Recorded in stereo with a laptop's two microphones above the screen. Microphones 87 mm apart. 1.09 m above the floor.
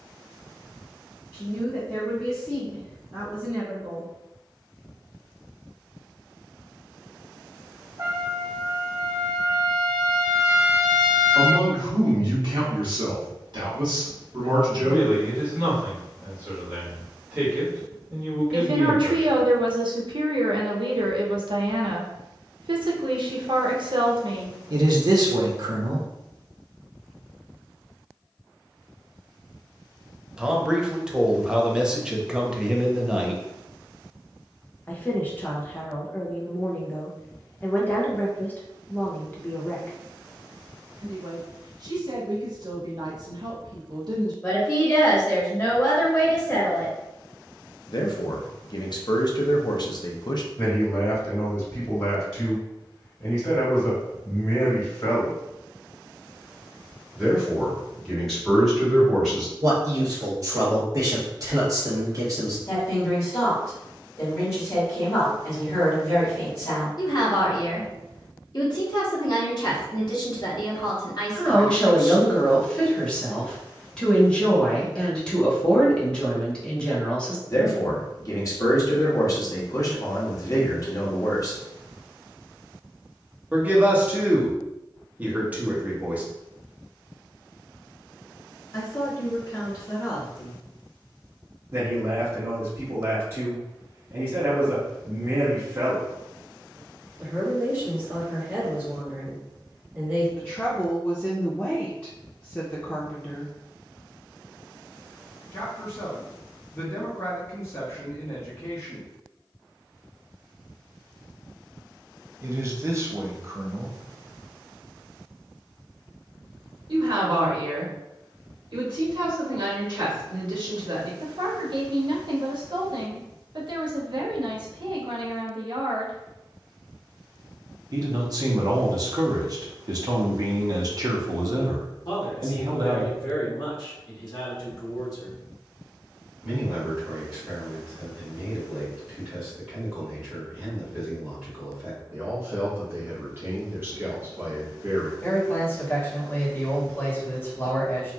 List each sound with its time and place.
1.3 s a woman speaking: 30° left (ahead or behind), 0.9 m; by 4.1 s 40° right (ahead or behind), 1.4 m
8.0 s a trumpet: 45° right (ahead or behind), 1.0 m
11.3 s a man speaking: 60° right (ahead or behind), 1.0 m
14.8 s a man speaking: 15° right (ahead or behind), 1.3 m
18.5 s a woman speaking: 70° right (ahead or behind), 0.7 m
24.7 s a man speaking: 55° right (ahead or behind), 0.6 m
30.4 s a man speaking: 10° right (ahead or behind), 0.7 m
34.9 s a woman speaking: 20° left (ahead or behind), 0.6 m
41.0 s a woman speaking: 55° right (ahead or behind), 0.7 m
44.4 s a woman speaking: 25° left (ahead or behind), 0.9 m
47.9 s a man speaking: 55° left (ahead or behind), 0.5 m
50.6 s a man speaking: 45° left (ahead or behind), 1.3 m
57.1 s a man speaking: centre (ahead or behind), 1.1 m
59.6 s a man speaking: 40° right (ahead or behind), 1.1 m
62.7 s a woman speaking: 45° left (ahead or behind), 1.3 m
67.0 s a woman speaking: 55° left (ahead or behind), 1.0 m
71.3 s a woman speaking: 10° left (ahead or behind), 0.7 m
77.5 s a man speaking: 45° left (ahead or behind), 0.9 m
83.5 s a man speaking: 15° right (ahead or behind), 0.7 m
88.7 s a woman speaking: 45° left (ahead or behind), 0.9 m
91.7 s a man speaking: 30° right (ahead or behind), 0.8 m
97.2 s a woman speaking: 15° right (ahead or behind), 1.5 m
100.4 s a woman speaking: 20° left (ahead or behind), 0.5 m
105.5 s a man speaking: 30° left (ahead or behind), 0.7 m
112.4 s a man speaking: 35° right (ahead or behind), 0.7 m
116.9 s a woman speaking: 70° right (ahead or behind), 1.4 m
121.2 s a woman speaking: 60° right (ahead or behind), 0.7 m
127.9 s a man speaking: 50° right (ahead or behind), 0.7 m
132.1 s a man speaking: 50° left (ahead or behind), 1.1 m
136.4 s a man speaking: 15° right (ahead or behind), 1.6 m
142.1 s a man speaking: 25° right (ahead or behind), 1.1 m
145.2 s a man speaking: 25° left (ahead or behind), 1.0 m